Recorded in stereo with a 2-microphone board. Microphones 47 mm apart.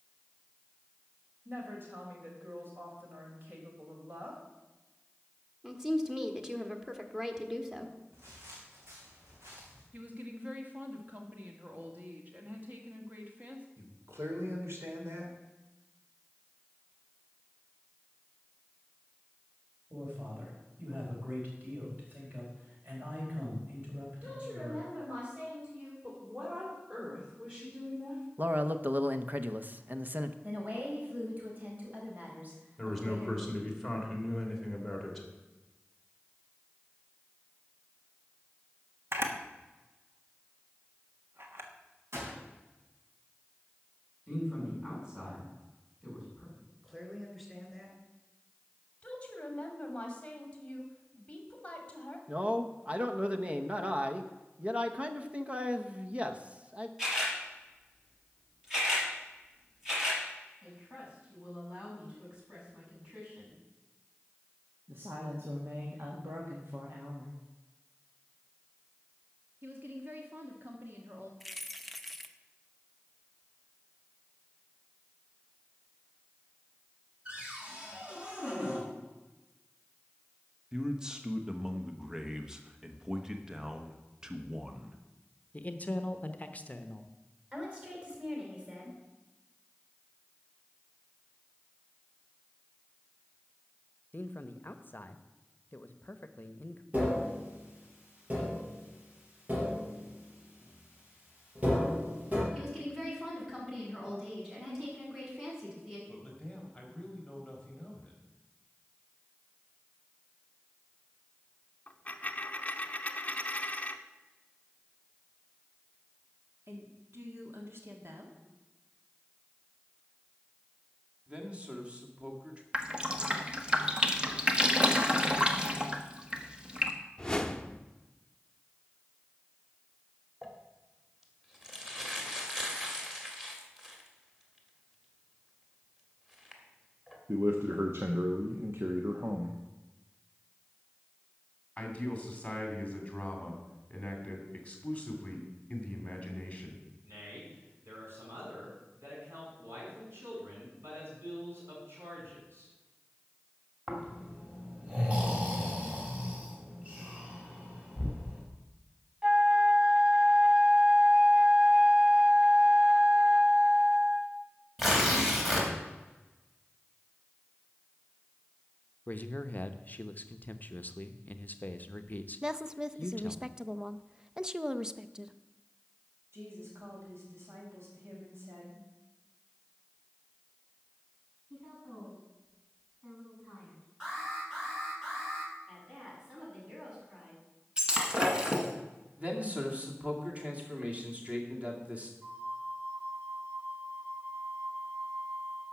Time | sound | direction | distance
1.4 | a woman speaking | 50° right (ahead or behind) | 3.5 m
5.6 | a woman speaking | 10° right (ahead or behind) | 1.4 m
8.1 | footsteps | 75° right (ahead or behind) | 3.5 m
9.9 | a woman speaking | 40° right (ahead or behind) | 2.0 m
13.8 | a man speaking | 70° right (ahead or behind) | 2.5 m
19.9 | a man speaking | 45° right (ahead or behind) | 4.5 m
24.2 | a woman speaking | 30° right (ahead or behind) | 3 m
26.0 | a woman speaking | 30° right (ahead or behind) | 3.5 m
28.4 | a man speaking | 40° right (ahead or behind) | 0.8 m
30.4 | a woman speaking | 40° right (ahead or behind) | 4 m
32.8 | a man speaking | centre (ahead or behind) | 2.5 m
39.1 | a camera shutter | 60° right (ahead or behind) | 1.3 m
42.1 | a gunshot | 75° right (ahead or behind) | 4 m
44.3 | a man speaking | 20° right (ahead or behind) | 6.5 m
46.5 | a man speaking | 5° right (ahead or behind) | 3 m
49.0 | a woman speaking | 20° left (ahead or behind) | 2.5 m
52.3 | a man speaking | 30° right (ahead or behind) | 0.9 m
57.0 | a camera shutter | 10° right (ahead or behind) | 5 m
60.6 | a woman speaking | 20° right (ahead or behind) | 7 m
64.9 | a woman speaking | 60° right (ahead or behind) | 1.5 m
69.6 | a woman speaking | 55° right (ahead or behind) | 1.3 m
71.4 | keys jangling | centre (ahead or behind) | 0.7 m
77.2 | a cupboard door | 30° right (ahead or behind) | 6 m
80.7 | a man speaking | 15° right (ahead or behind) | 1.0 m
85.5 | a man speaking | 35° left (ahead or behind) | 0.9 m
87.5 | a woman speaking | 25° right (ahead or behind) | 4 m
94.1 | a man speaking | 45° left (ahead or behind) | 0.8 m
96.9 | tapping | 35° right (ahead or behind) | 4.5 m
102.5 | a woman speaking | 10° right (ahead or behind) | 6 m
106.1 | a man speaking | 15° left (ahead or behind) | 4 m
111.9 | a dropped coin | 30° left (ahead or behind) | 0.8 m
116.7 | a woman speaking | 65° right (ahead or behind) | 1.9 m
121.3 | a man speaking | 25° right (ahead or behind) | 1.8 m
122.7 | dripping | 20° right (ahead or behind) | 1.1 m
127.2 | a whoosh | 15° left (ahead or behind) | 0.7 m
130.4 | crumpling | 10° right (ahead or behind) | 2.0 m
137.3 | a man speaking | 60° right (ahead or behind) | 0.9 m
141.8 | a man speaking | 25° left (ahead or behind) | 2.5 m
147.0 | a man speaking | 65° right (ahead or behind) | 6 m
153.9 | snoring | 30° right (ahead or behind) | 2.5 m
159.2 | a flute | 20° right (ahead or behind) | 0.8 m
164.8 | tearing paper | 5° right (ahead or behind) | 3 m
169.1 | a man speaking | 40° left (ahead or behind) | 0.7 m
172.4 | a woman speaking | 15° right (ahead or behind) | 0.5 m
176.3 | a woman speaking | 75° right (ahead or behind) | 4 m
181.5 | a woman speaking | 25° right (ahead or behind) | 7 m
184.0 | an alarm | 5° right (ahead or behind) | 5 m
185.7 | a woman speaking | 15° right (ahead or behind) | 6 m
187.8 | breaking glass | 20° right (ahead or behind) | 1.7 m
189.2 | a man speaking | 30° right (ahead or behind) | 2 m
192.2 | a flute | 75° right (ahead or behind) | 2.5 m